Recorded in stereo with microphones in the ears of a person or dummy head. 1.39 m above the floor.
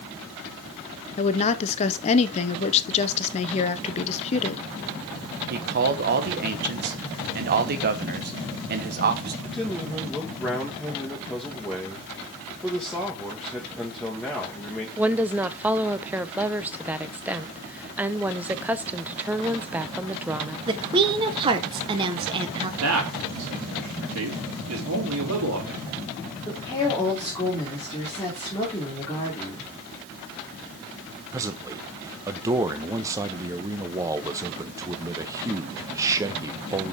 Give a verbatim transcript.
I would not discuss anything of which the justice may hereafter be disputed. He called all the ancients and all the governors and his officers. The Tin Woodman looked round him in a puzzled way, for the Sawhorse had until now remained. One does not follow a pair of lovers to that extent, and one is accustomed to turn one's back on Madrona. The Queen of Hearts, announced Aunt Helen. That, Kate, is only a little of it. The pale old schoolmaster sat smoking in the garden. Presently, a door in one side of the arena wall was opened to admit a huge, shaggy, bony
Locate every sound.
1.2 s a woman speaking: 35° left (ahead or behind), 0.9 m
5.5 s a man speaking: 50° right (ahead or behind), 1.1 m
9.4 s a man speaking: 5° left (ahead or behind), 1.6 m
15.0 s a woman speaking: 10° right (ahead or behind), 0.7 m
20.7 s a woman speaking: 30° right (ahead or behind), 1.0 m
22.8 s a man speaking: 85° right, 3.5 m
26.4 s a woman speaking: 15° left (ahead or behind), 3 m
31.3 s a man speaking: 20° right (ahead or behind), 0.8 m